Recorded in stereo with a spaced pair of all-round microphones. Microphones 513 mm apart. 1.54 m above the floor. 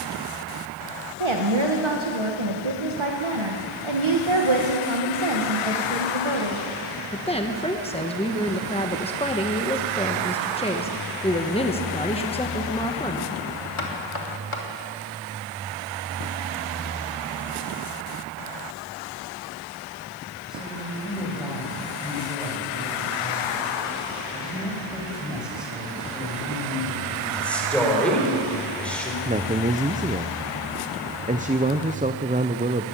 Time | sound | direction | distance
1.2 | a woman speaking | 65° right (ahead or behind) | 1.6 m
7.1 | a woman speaking | 10° left (ahead or behind) | 1.3 m
13.8 | knocking | 70° left (ahead or behind) | 3 m
20.5 | a woman speaking | centre (ahead or behind) | 6.5 m
27.3 | a man speaking | centre (ahead or behind) | 5 m
29.2 | a man speaking | 15° right (ahead or behind) | 0.6 m